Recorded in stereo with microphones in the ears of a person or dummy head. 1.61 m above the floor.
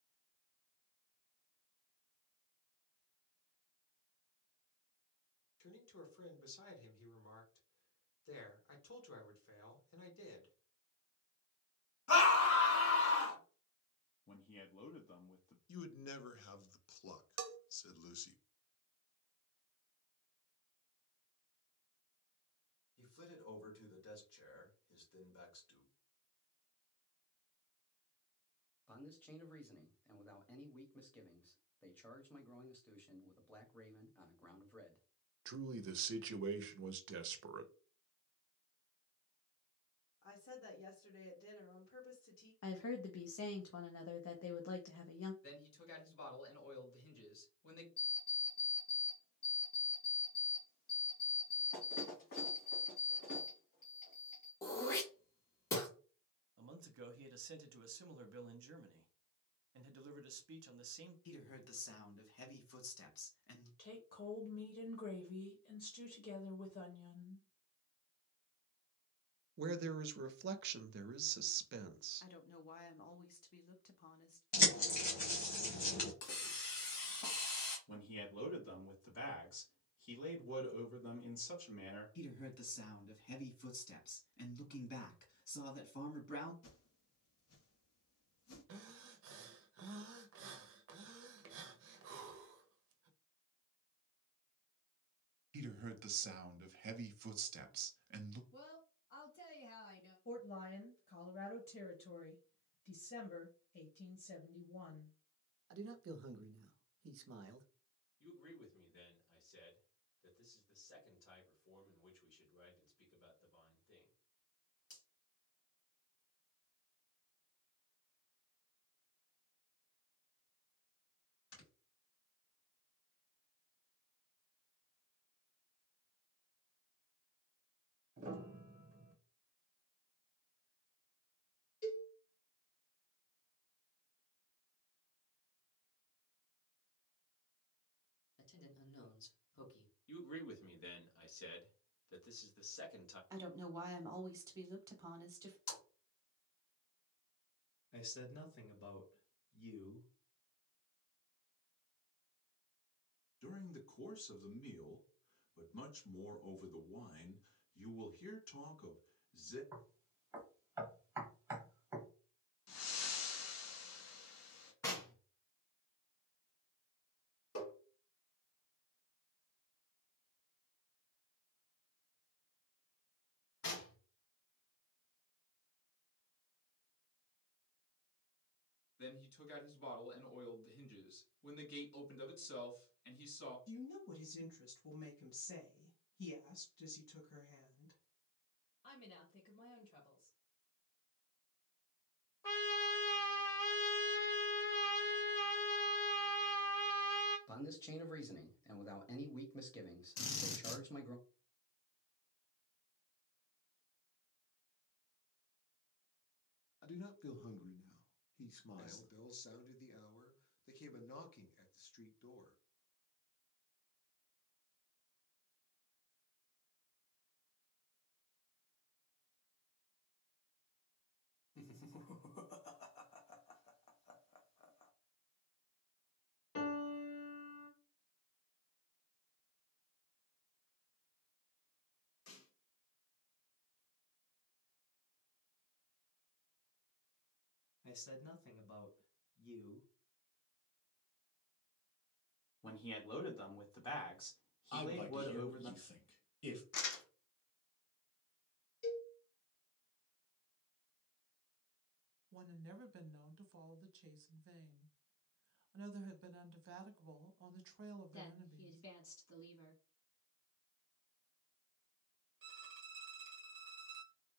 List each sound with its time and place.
5.6 s a man speaking: 80° left, 1.5 m
12.1 s a scream: 80° left, 2 m
14.3 s a man speaking: 35° left (ahead or behind), 0.5 m
15.7 s a man speaking: 85° left, 0.6 m
17.4 s a bell: 60° right (ahead or behind), 0.7 m
23.0 s a man speaking: 75° left (ahead or behind), 1.9 m
28.9 s a man speaking: 10° left (ahead or behind), 0.8 m
35.5 s a man speaking: 65° right (ahead or behind), 0.5 m
40.2 s a woman speaking: 70° left (ahead or behind), 1.5 m
42.6 s a woman speaking: 85° left, 0.6 m
45.4 s a man speaking: 70° left (ahead or behind), 2.5 m
48.0 s an alarm clock: 50° left (ahead or behind), 1.6 m
54.6 s throat clearing: 20° left (ahead or behind), 0.7 m
56.6 s a man speaking: 70° right (ahead or behind), 0.7 m
61.2 s a man speaking: 70° left (ahead or behind), 1.0 m
63.8 s a woman speaking: 45° left (ahead or behind), 0.9 m
69.6 s a man speaking: 55° right (ahead or behind), 0.6 m
72.2 s a woman speaking: 45° left (ahead or behind), 0.6 m
74.5 s a bird: 45° left (ahead or behind), 1.1 m
76.2 s a hiss: 60° left (ahead or behind), 1.2 m
77.9 s a man speaking: 70° left (ahead or behind), 2 m
82.2 s a man speaking: 70° left (ahead or behind), 2.5 m
86.6 s a whoosh: 85° left, 1.2 m
88.7 s breathing: 70° right (ahead or behind), 0.6 m
95.5 s a man speaking: 55° right (ahead or behind), 0.7 m
98.5 s a woman speaking: 65° left (ahead or behind), 1.8 m
100.2 s a woman speaking: 50° left (ahead or behind), 1.0 m
105.7 s a man speaking: 75° right (ahead or behind), 0.6 m
108.2 s a man speaking: 80° left, 1.8 m
114.9 s a finger snap: 65° left (ahead or behind), 2.5 m
121.5 s snoring: 75° left (ahead or behind), 2.5 m
128.2 s a piano: 40° right (ahead or behind), 0.9 m
131.8 s a cowbell: 45° left (ahead or behind), 1.3 m
138.4 s a man speaking: 70° left (ahead or behind), 1.4 m
140.1 s a man speaking: 80° left, 1.0 m
143.3 s a woman speaking: 15° right (ahead or behind), 1.0 m
145.7 s a splash: 75° left (ahead or behind), 2 m
147.9 s a man speaking: 65° left (ahead or behind), 2.5 m
153.4 s a man speaking: 80° left, 2.5 m
159.7 s knocking: 15° right (ahead or behind), 1.0 m
162.7 s breathing: 85° left, 0.8 m
164.8 s knocking: 15° left (ahead or behind), 0.8 m
167.6 s tapping: 75° left (ahead or behind), 1.8 m
173.6 s knocking: 70° left (ahead or behind), 2 m
179.0 s a man speaking: 65° left (ahead or behind), 2.5 m
183.7 s a woman speaking: 65° left (ahead or behind), 1.6 m
188.8 s a woman speaking: 55° left (ahead or behind), 1.5 m
192.4 s a trumpet: 15° left (ahead or behind), 0.9 m
197.5 s a man speaking: 15° left (ahead or behind), 0.9 m
200.2 s a drill: 80° left, 1.3 m
206.8 s a man speaking: 60° left (ahead or behind), 0.7 m
208.8 s a man speaking: 55° left (ahead or behind), 0.8 m
221.6 s laughter: 30° left (ahead or behind), 0.7 m
226.6 s a piano: 65° left (ahead or behind), 1.6 m
232.3 s a snare drum: 75° left (ahead or behind), 2.5 m
237.8 s a man speaking: 60° left (ahead or behind), 1.5 m
242.6 s a man speaking: 25° left (ahead or behind), 0.7 m
244.7 s a man speaking: 35° left (ahead or behind), 1.2 m
246.7 s crumpling: 60° left (ahead or behind), 0.7 m
248.8 s a cowbell: 60° left (ahead or behind), 1.3 m
252.3 s a woman speaking: 65° right (ahead or behind), 0.7 m
258.1 s a woman speaking: 70° left (ahead or behind), 2 m
262.4 s a violin: 65° right (ahead or behind), 0.6 m